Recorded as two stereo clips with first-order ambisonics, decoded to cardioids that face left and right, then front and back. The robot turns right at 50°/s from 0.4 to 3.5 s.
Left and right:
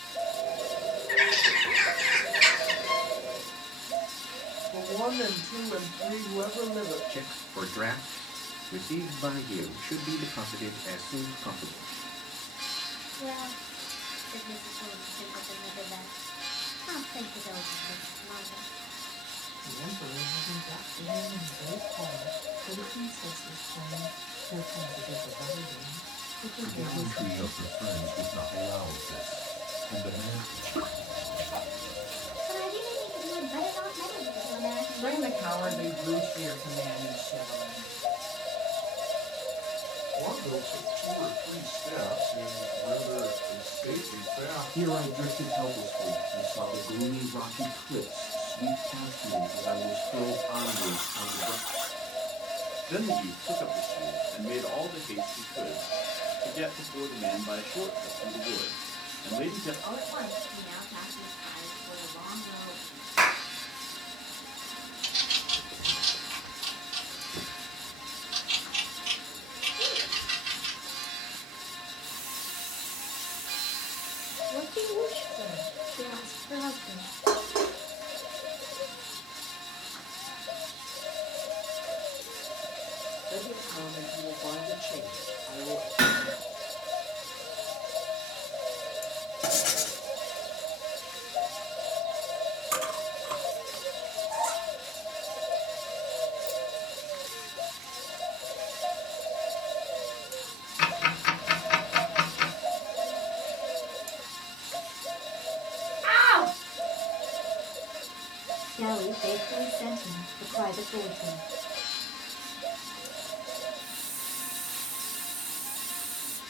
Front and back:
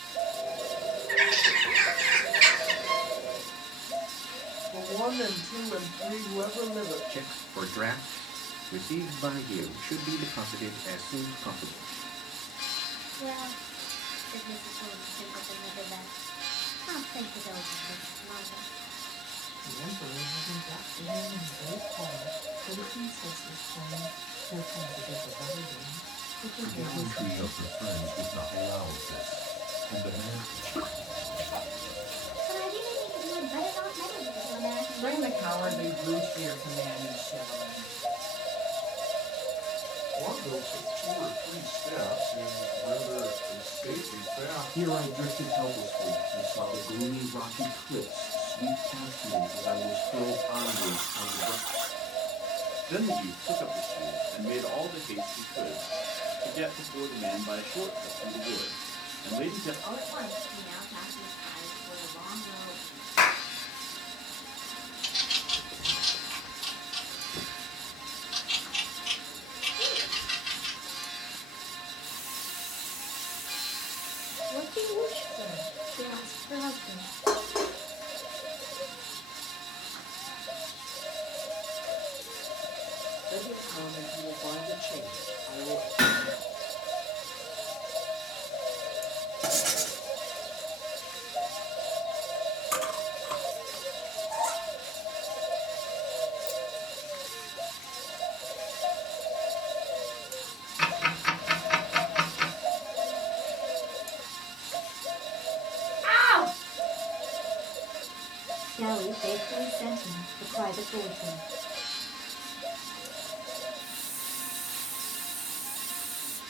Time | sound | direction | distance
1.1 | a bird | 125° left | 3 m
2.8 | a violin | 155° left | 0.6 m
4.7 | a woman speaking | 90° right | 2.5 m
7.1 | a man speaking | 165° right | 0.8 m
13.2 | a woman speaking | 150° left | 0.7 m
19.6 | a woman speaking | 110° right | 2.5 m
26.6 | a man speaking | 135° left | 1.4 m
30.5 | footsteps | 85° right | 1.0 m
32.5 | a woman speaking | 160° left | 0.7 m
35.0 | a woman speaking | 165° right | 1.3 m
40.1 | a man speaking | 115° right | 2 m
44.8 | a man speaking | 100° right | 1.0 m
50.5 | a buzzer | 175° left | 1.1 m
52.9 | a man speaking | 175° left | 1.0 m
59.8 | a woman speaking | 105° right | 2.5 m
63.2 | a clap | 20° right | 0.7 m
65.0 | a bird | 85° right | 1.4 m
72.0 | a running tap | 110° right | 2 m
74.5 | a woman speaking | 50° left | 0.7 m
77.3 | dishes clattering | 75° right | 0.8 m
83.3 | a woman speaking | 15° left | 0.8 m
86.0 | hammering | 110° right | 1.4 m
89.4 | writing | 120° left | 0.8 m
92.7 | chewing | 105° right | 2.5 m
94.3 | a squeak | 105° right | 2.5 m
96.5 | a ringtone | 10° left | 0.9 m
100.8 | ticking | 80° left | 0.5 m
106.0 | a shout | 125° right | 1.4 m
108.8 | a woman speaking | 105° left | 0.6 m
113.8 | a hiss | 125° right | 0.9 m